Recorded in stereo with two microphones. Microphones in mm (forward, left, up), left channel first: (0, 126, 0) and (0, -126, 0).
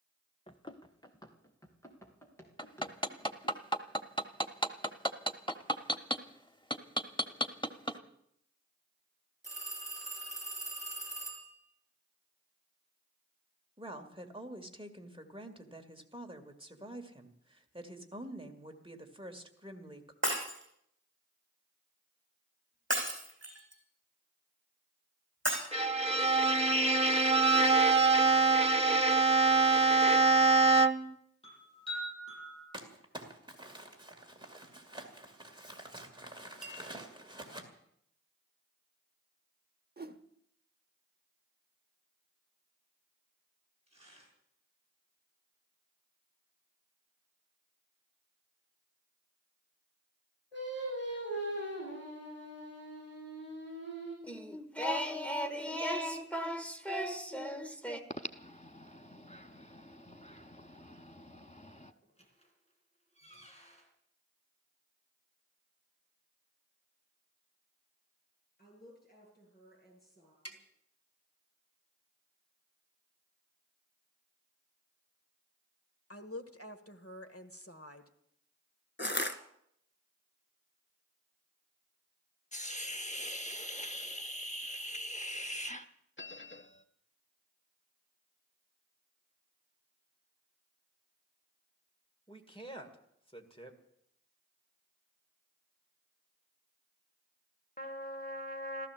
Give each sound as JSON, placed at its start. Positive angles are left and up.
{"t": 0.5, "sound": "running footsteps", "side_deg": 20, "distance_m": 1.3}
{"t": 2.6, "sound": "hammering", "side_deg": 20, "distance_m": 0.8}
{"t": 9.4, "sound": "a phone ringing", "side_deg": 10, "distance_m": 5.0}
{"t": 13.8, "sound": "a woman speaking", "side_deg": -20, "distance_m": 1.7}
{"t": 20.2, "sound": "breaking glass", "side_deg": -50, "distance_m": 4.5}
{"t": 25.7, "sound": "a violin", "side_deg": -25, "distance_m": 0.7}
{"t": 31.4, "sound": "a chime", "side_deg": 20, "distance_m": 9.5}
{"t": 32.7, "sound": "crumpling", "side_deg": -20, "distance_m": 2.0}
{"t": 36.6, "sound": "a clink", "side_deg": 0, "distance_m": 3.0}
{"t": 40.0, "sound": "a whoosh", "side_deg": -35, "distance_m": 0.8}
{"t": 43.9, "sound": "tearing paper", "side_deg": -25, "distance_m": 6.0}
{"t": 50.5, "sound": "singing", "side_deg": -45, "distance_m": 9.5}
{"t": 54.2, "sound": "singing", "side_deg": 5, "distance_m": 1.3}
{"t": 58.1, "sound": "breathing", "side_deg": 25, "distance_m": 0.8}
{"t": 62.0, "sound": "a squeak", "side_deg": 25, "distance_m": 3.5}
{"t": 68.6, "sound": "a woman speaking", "side_deg": 35, "distance_m": 9.5}
{"t": 70.5, "sound": "tapping", "side_deg": 65, "distance_m": 3.0}
{"t": 76.1, "sound": "a woman speaking", "side_deg": 60, "distance_m": 1.4}
{"t": 79.0, "sound": "crushing", "side_deg": 45, "distance_m": 1.1}
{"t": 82.5, "sound": "a hiss", "side_deg": 25, "distance_m": 0.8}
{"t": 86.2, "sound": "a bell", "side_deg": 45, "distance_m": 0.7}
{"t": 92.3, "sound": "a man speaking", "side_deg": 20, "distance_m": 1.8}
{"t": 97.8, "sound": "a trumpet", "side_deg": 35, "distance_m": 1.6}